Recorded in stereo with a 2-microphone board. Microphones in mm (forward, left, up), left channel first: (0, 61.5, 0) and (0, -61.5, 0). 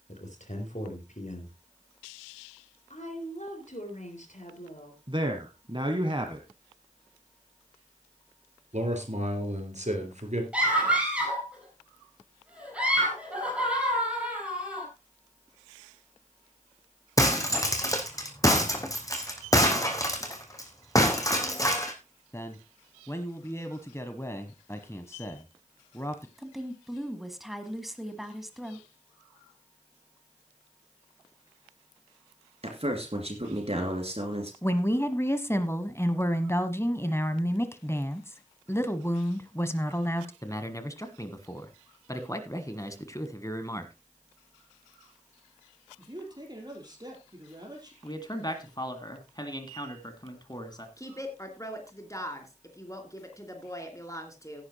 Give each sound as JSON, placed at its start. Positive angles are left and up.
{"t": 0.1, "sound": "a man speaking", "side_deg": 70, "distance_m": 4.5}
{"t": 2.9, "sound": "a woman speaking", "side_deg": 65, "distance_m": 4.5}
{"t": 5.1, "sound": "a man speaking", "side_deg": -40, "distance_m": 1.2}
{"t": 8.7, "sound": "a man speaking", "side_deg": -65, "distance_m": 3.5}
{"t": 10.5, "sound": "a scream", "side_deg": -10, "distance_m": 7.5}
{"t": 17.2, "sound": "breaking glass", "side_deg": 25, "distance_m": 2.0}
{"t": 22.3, "sound": "a man speaking", "side_deg": 20, "distance_m": 1.1}
{"t": 26.4, "sound": "a woman speaking", "side_deg": 0, "distance_m": 1.5}
{"t": 32.6, "sound": "a man speaking", "side_deg": -50, "distance_m": 3.0}
{"t": 34.6, "sound": "a woman speaking", "side_deg": 20, "distance_m": 1.0}
{"t": 40.4, "sound": "a man speaking", "side_deg": 25, "distance_m": 1.4}
{"t": 46.0, "sound": "a man speaking", "side_deg": -30, "distance_m": 4.0}
{"t": 48.0, "sound": "a man speaking", "side_deg": 35, "distance_m": 2.0}
{"t": 51.0, "sound": "a woman speaking", "side_deg": 25, "distance_m": 2.5}